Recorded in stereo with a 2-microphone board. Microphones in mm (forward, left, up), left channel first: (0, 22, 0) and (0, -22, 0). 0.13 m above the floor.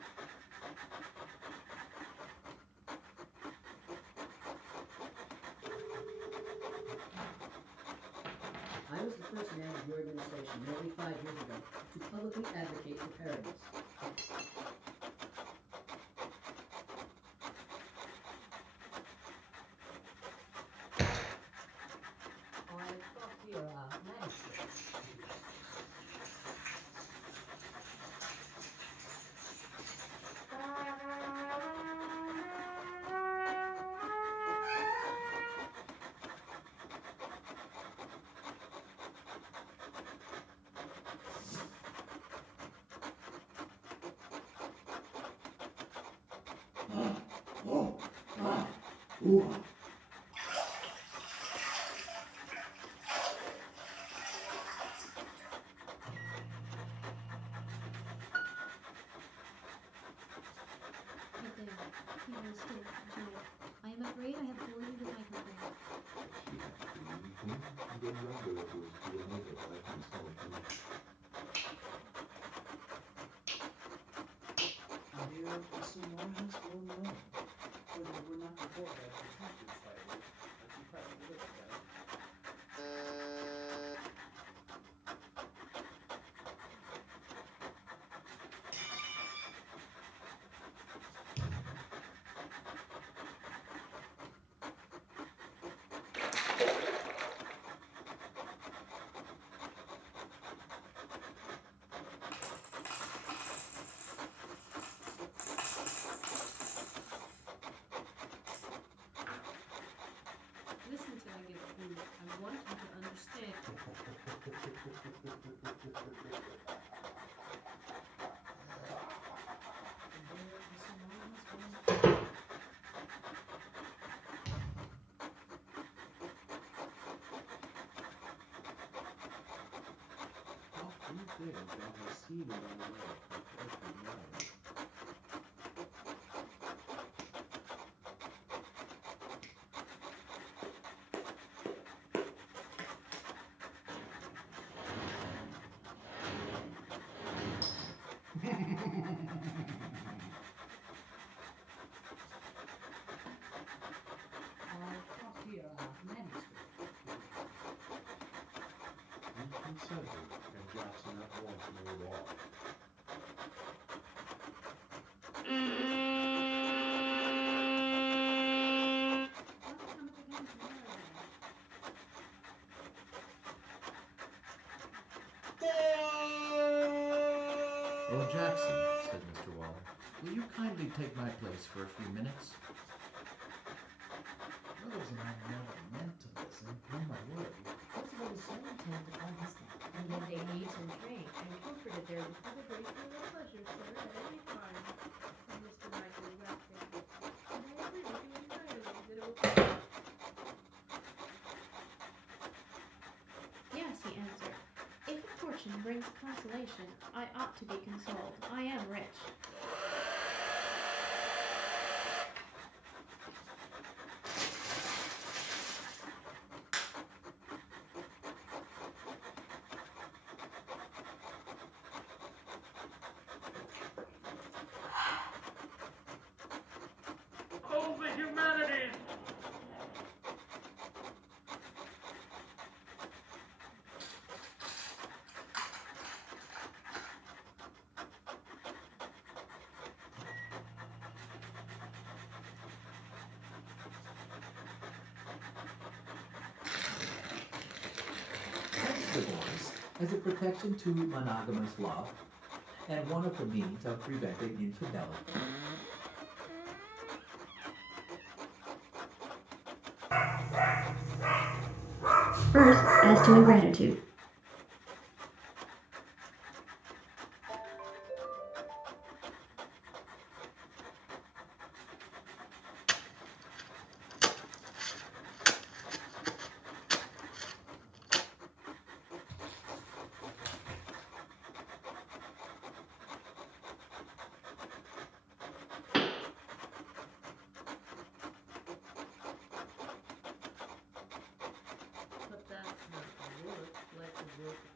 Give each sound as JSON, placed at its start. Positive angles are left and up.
{"t": 5.6, "sound": "a phone ringing", "side_deg": -15, "distance_m": 2.0}
{"t": 7.1, "sound": "a cupboard door", "side_deg": -30, "distance_m": 2.0}
{"t": 8.9, "sound": "a man speaking", "side_deg": -25, "distance_m": 2.0}
{"t": 14.2, "sound": "cutlery clinking", "side_deg": -35, "distance_m": 1.8}
{"t": 21.0, "sound": "a gunshot", "side_deg": 5, "distance_m": 0.9}
{"t": 22.7, "sound": "a man speaking", "side_deg": -20, "distance_m": 6.0}
{"t": 24.3, "sound": "keys jangling", "side_deg": -70, "distance_m": 3.5}
{"t": 30.5, "sound": "a trumpet", "side_deg": -5, "distance_m": 2.5}
{"t": 34.6, "sound": "a cat meowing", "side_deg": -60, "distance_m": 3.0}
{"t": 41.3, "sound": "a whoosh", "side_deg": 20, "distance_m": 3.5}
{"t": 46.9, "sound": "a shout", "side_deg": -50, "distance_m": 4.0}
{"t": 50.3, "sound": "a splash", "side_deg": -15, "distance_m": 1.8}
{"t": 56.0, "sound": "a microwave", "side_deg": 0, "distance_m": 0.8}
{"t": 58.3, "sound": "a piano", "side_deg": 30, "distance_m": 0.8}
{"t": 61.4, "sound": "a woman speaking", "side_deg": 5, "distance_m": 1.1}
{"t": 66.2, "sound": "a man speaking", "side_deg": -20, "distance_m": 5.5}
{"t": 70.7, "sound": "a finger snap", "side_deg": -75, "distance_m": 4.5}
{"t": 75.1, "sound": "a woman speaking", "side_deg": 10, "distance_m": 1.9}
{"t": 78.6, "sound": "a man speaking", "side_deg": -50, "distance_m": 4.0}
{"t": 82.8, "sound": "a buzzer", "side_deg": 25, "distance_m": 1.1}
{"t": 88.7, "sound": "dishes clattering", "side_deg": -45, "distance_m": 1.9}
{"t": 91.4, "sound": "a thud", "side_deg": 30, "distance_m": 1.1}
{"t": 96.1, "sound": "a splash", "side_deg": 5, "distance_m": 1.0}
{"t": 102.3, "sound": "a dropped coin", "side_deg": 50, "distance_m": 2.0}
{"t": 109.3, "sound": "a squeak", "side_deg": -35, "distance_m": 1.0}
{"t": 110.8, "sound": "a woman speaking", "side_deg": -10, "distance_m": 1.7}
{"t": 113.6, "sound": "laughter", "side_deg": -65, "distance_m": 3.5}
{"t": 120.1, "sound": "a woman speaking", "side_deg": 30, "distance_m": 2.5}
{"t": 121.9, "sound": "a door slam", "side_deg": 35, "distance_m": 4.0}
{"t": 124.5, "sound": "a thud", "side_deg": -15, "distance_m": 1.8}
{"t": 130.8, "sound": "a man speaking", "side_deg": 5, "distance_m": 1.3}
{"t": 134.4, "sound": "a finger snap", "side_deg": 10, "distance_m": 3.0}
{"t": 140.6, "sound": "a clap", "side_deg": -60, "distance_m": 1.9}
{"t": 142.6, "sound": "crushing", "side_deg": 45, "distance_m": 3.5}
{"t": 143.9, "sound": "a sliding door", "side_deg": -50, "distance_m": 2.5}
{"t": 148.3, "sound": "laughter", "side_deg": -30, "distance_m": 2.0}
{"t": 153.3, "sound": "a snare drum", "side_deg": -30, "distance_m": 3.0}
{"t": 154.7, "sound": "a man speaking", "side_deg": 15, "distance_m": 2.5}
{"t": 159.3, "sound": "a man speaking", "side_deg": -5, "distance_m": 2.0}
{"t": 165.4, "sound": "a violin", "side_deg": 25, "distance_m": 0.7}
{"t": 169.7, "sound": "a woman speaking", "side_deg": 10, "distance_m": 1.5}
{"t": 175.6, "sound": "a shout", "side_deg": -5, "distance_m": 3.0}
{"t": 178.1, "sound": "a man speaking", "side_deg": -20, "distance_m": 1.5}
{"t": 184.8, "sound": "a man speaking", "side_deg": -10, "distance_m": 2.0}
{"t": 187.8, "sound": "a man speaking", "side_deg": 20, "distance_m": 3.5}
{"t": 189.9, "sound": "a woman speaking", "side_deg": 5, "distance_m": 2.5}
{"t": 192.4, "sound": "a woman speaking", "side_deg": -50, "distance_m": 1.9}
{"t": 199.4, "sound": "a door slam", "side_deg": -30, "distance_m": 1.3}
{"t": 203.7, "sound": "a woman speaking", "side_deg": -15, "distance_m": 2.0}
{"t": 209.4, "sound": "a hair dryer", "side_deg": -25, "distance_m": 1.0}
{"t": 212.3, "sound": "keys jangling", "side_deg": 60, "distance_m": 1.6}
{"t": 214.2, "sound": "crumpling", "side_deg": -10, "distance_m": 4.5}
{"t": 216.7, "sound": "a clap", "side_deg": -10, "distance_m": 1.1}
{"t": 223.6, "sound": "a pop", "side_deg": -65, "distance_m": 4.5}
{"t": 227.6, "sound": "a shout", "side_deg": 30, "distance_m": 1.8}
{"t": 234.0, "sound": "cutlery clinking", "side_deg": -30, "distance_m": 3.0}
{"t": 240.1, "sound": "a microwave", "side_deg": 0, "distance_m": 0.9}
{"t": 246.6, "sound": "tearing paper", "side_deg": -20, "distance_m": 1.4}
{"t": 248.8, "sound": "a man speaking", "side_deg": 5, "distance_m": 4.0}
{"t": 255.3, "sound": "a cupboard door", "side_deg": -50, "distance_m": 0.5}
{"t": 260.1, "sound": "a dog barking", "side_deg": 70, "distance_m": 1.6}
{"t": 262.5, "sound": "a woman speaking", "side_deg": -20, "distance_m": 1.3}
{"t": 267.5, "sound": "a ringtone", "side_deg": -25, "distance_m": 1.2}
{"t": 272.9, "sound": "breathing", "side_deg": 15, "distance_m": 0.5}
{"t": 279.3, "sound": "sawing", "side_deg": -40, "distance_m": 2.5}
{"t": 285.9, "sound": "a pop", "side_deg": -5, "distance_m": 0.7}
{"t": 292.3, "sound": "a woman speaking", "side_deg": -25, "distance_m": 1.5}